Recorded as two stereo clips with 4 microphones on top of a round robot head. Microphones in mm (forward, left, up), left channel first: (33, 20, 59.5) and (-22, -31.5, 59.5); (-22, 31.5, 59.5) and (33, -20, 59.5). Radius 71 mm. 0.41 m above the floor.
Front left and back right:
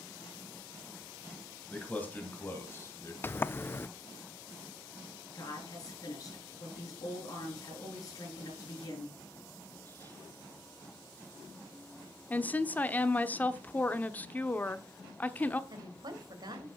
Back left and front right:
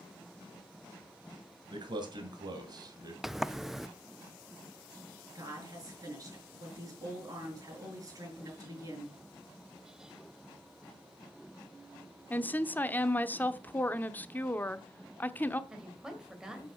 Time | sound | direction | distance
1.7 | a man speaking | 30° right | 2.5 m
3.2 | a sliding door | 40° left | 0.5 m
5.3 | a woman speaking | 5° left | 5.5 m
12.3 | a woman speaking | 95° left | 1.0 m
15.7 | a woman speaking | 120° right | 2.5 m